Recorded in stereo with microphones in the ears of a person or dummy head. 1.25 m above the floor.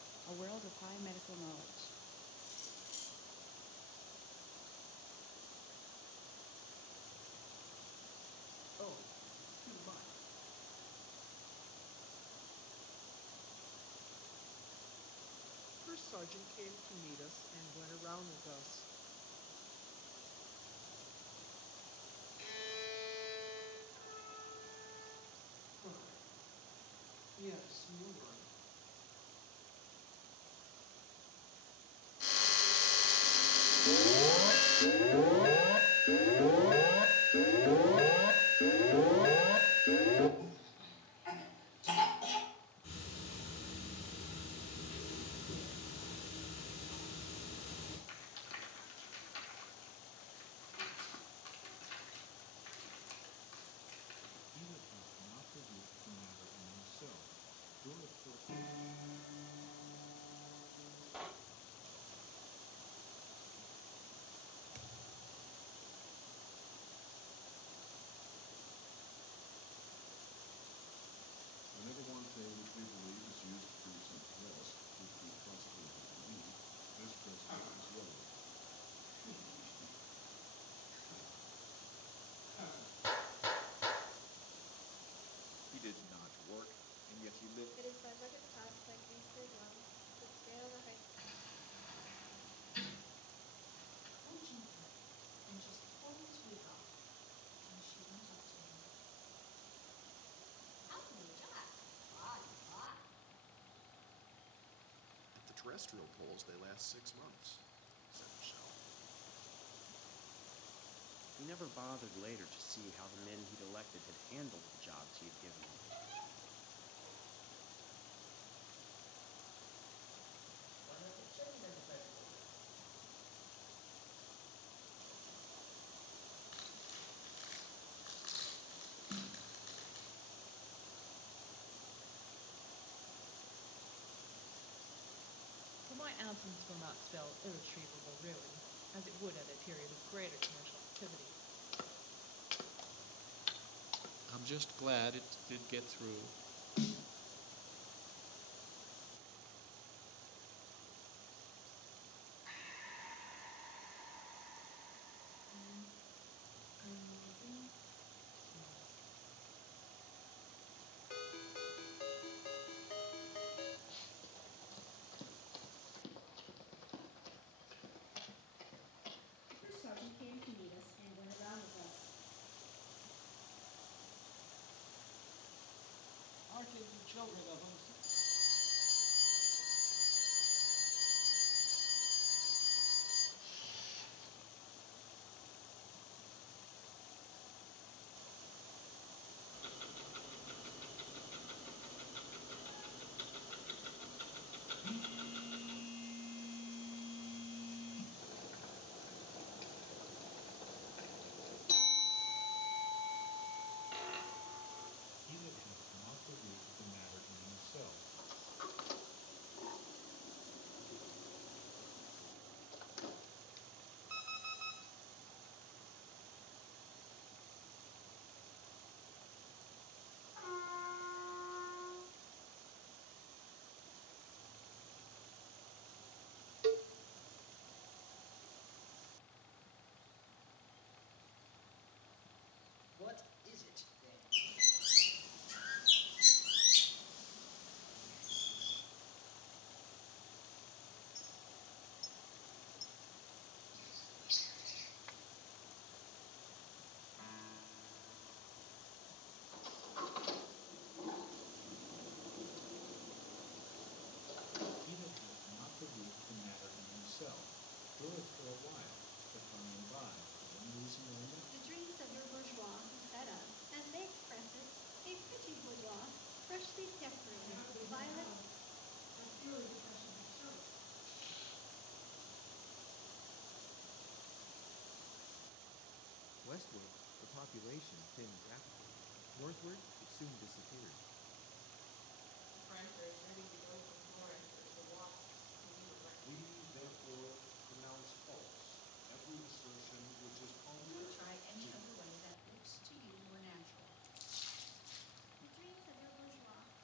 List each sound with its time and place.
0.3 s a woman speaking: 20° left (ahead or behind), 0.6 m
2.4 s keys jangling: 85° left, 6.5 m
8.8 s a man speaking: 60° left (ahead or behind), 1.3 m
15.7 s a woman speaking: 5° left (ahead or behind), 0.7 m
22.4 s a violin: 55° left (ahead or behind), 1.9 m
23.9 s a trumpet: 35° left (ahead or behind), 5 m
25.8 s a woman speaking: 55° left (ahead or behind), 4.5 m
32.2 s a drill: 70° left (ahead or behind), 1.3 m
33.9 s an alarm: 60° left (ahead or behind), 1.6 m
40.4 s a cough: 45° left (ahead or behind), 4 m
42.8 s ticking: 55° left (ahead or behind), 3.5 m
48.1 s a rattle: 80° left, 3.5 m
54.5 s a man speaking: 30° left (ahead or behind), 1.5 m
58.5 s a piano: 55° left (ahead or behind), 6 m
61.1 s knocking: 5° right (ahead or behind), 0.5 m
64.8 s a thud: 50° right (ahead or behind), 1.0 m
71.7 s a man speaking: 75° left (ahead or behind), 2 m
77.5 s laughter: 60° left (ahead or behind), 4.5 m
83.0 s a gunshot: 15° left (ahead or behind), 1.1 m
85.7 s a man speaking: 45° left (ahead or behind), 0.8 m
87.8 s a woman speaking: 15° left (ahead or behind), 2.5 m
91.2 s a sliding door: 10° left (ahead or behind), 5.5 m
94.2 s a woman speaking: 85° left, 8 m
100.9 s a woman speaking: 55° left (ahead or behind), 5.5 m
105.3 s a man speaking: 80° right, 0.8 m
111.4 s a man speaking: centre (ahead or behind), 0.5 m
115.6 s a squeak: 25° right (ahead or behind), 0.9 m
120.9 s a man speaking: 75° left (ahead or behind), 7 m
126.5 s tearing paper: 55° left (ahead or behind), 4.5 m
129.1 s a snare drum: centre (ahead or behind), 1.9 m
135.9 s a woman speaking: 10° right (ahead or behind), 1.2 m
140.4 s chopping: 40° left (ahead or behind), 1.0 m
144.3 s a man speaking: 70° right (ahead or behind), 0.5 m
146.8 s a snare drum: 55° left (ahead or behind), 0.5 m
152.4 s breathing: centre (ahead or behind), 4 m
155.5 s a woman speaking: 80° left, 4 m
161.1 s a ringtone: 55° left (ahead or behind), 1.2 m
163.9 s running footsteps: 5° left (ahead or behind), 2 m; by 170.5 s 55° left (ahead or behind), 5 m
169.5 s a woman speaking: 50° left (ahead or behind), 3 m
176.5 s a man speaking: 45° left (ahead or behind), 1.8 m
178.0 s a bell: 80° left, 1.8 m
183.4 s a camera shutter: 80° left, 6.5 m
189.5 s ticking: 10° left (ahead or behind), 2.5 m
194.8 s a phone buzzing: 80° left, 4.5 m
198.2 s boiling: 35° left (ahead or behind), 3.5 m
201.7 s a bell: 55° left (ahead or behind), 6 m
203.9 s a dropped coin: centre (ahead or behind), 0.9 m
205.3 s a man speaking: 50° left (ahead or behind), 1.8 m
208.2 s a sliding door: 55° left (ahead or behind), 1.3 m
214.1 s an alarm clock: 10° right (ahead or behind), 2.5 m
220.3 s a trumpet: 75° left (ahead or behind), 6 m
226.6 s a cowbell: 70° right (ahead or behind), 0.5 m
232.9 s a man speaking: 60° left (ahead or behind), 2.5 m
234.3 s a bird: 75° left (ahead or behind), 1.0 m
241.2 s a clink: 25° left (ahead or behind), 1.6 m
243.7 s a bird: 70° left (ahead or behind), 2.5 m
245.1 s tapping: 5° left (ahead or behind), 0.6 m
247.2 s a piano: 80° left, 4 m
249.5 s a sliding door: 30° left (ahead or behind), 5 m
254.8 s a man speaking: 20° left (ahead or behind), 2 m
261.5 s a woman speaking: centre (ahead or behind), 3 m
267.4 s a woman speaking: 60° left (ahead or behind), 5 m
271.0 s a squeak: 60° left (ahead or behind), 3.5 m
276.4 s a man speaking: 60° left (ahead or behind), 0.5 m
282.5 s a woman speaking: 75° left (ahead or behind), 4.5 m
286.2 s a man speaking: 25° left (ahead or behind), 2.5 m
290.8 s a woman speaking: 90° left, 4 m
294.0 s a splash: 75° left (ahead or behind), 1.6 m
295.4 s a woman speaking: 75° left (ahead or behind), 2.5 m